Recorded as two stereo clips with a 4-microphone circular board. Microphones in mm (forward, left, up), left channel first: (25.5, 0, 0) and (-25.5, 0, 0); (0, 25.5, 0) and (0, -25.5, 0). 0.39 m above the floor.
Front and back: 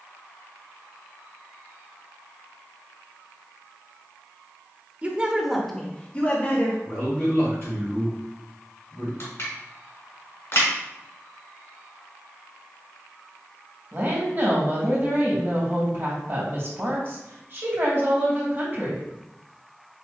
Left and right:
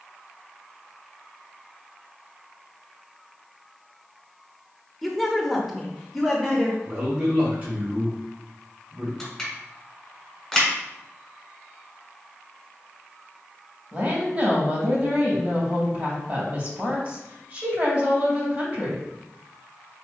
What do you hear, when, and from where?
5.0 s a woman speaking: 175° left, 0.8 m; by 6.8 s 5° right, 1.0 m
6.8 s a man speaking: 35° right, 2.5 m
9.2 s crushing: 5° left, 2 m
13.9 s a woman speaking: 135° right, 2 m